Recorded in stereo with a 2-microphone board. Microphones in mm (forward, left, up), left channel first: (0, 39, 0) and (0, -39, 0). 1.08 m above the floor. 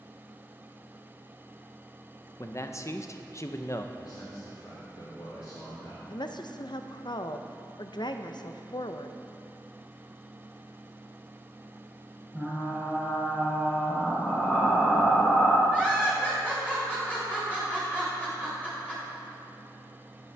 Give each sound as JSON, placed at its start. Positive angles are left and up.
{"t": 2.4, "sound": "a man speaking", "side_deg": 40, "distance_m": 0.6}
{"t": 4.0, "sound": "a man speaking", "side_deg": 70, "distance_m": 3.5}
{"t": 6.1, "sound": "a woman speaking", "side_deg": 70, "distance_m": 0.6}
{"t": 12.3, "sound": "frying", "side_deg": 15, "distance_m": 3.5}
{"t": 15.7, "sound": "laughter", "side_deg": 20, "distance_m": 3.5}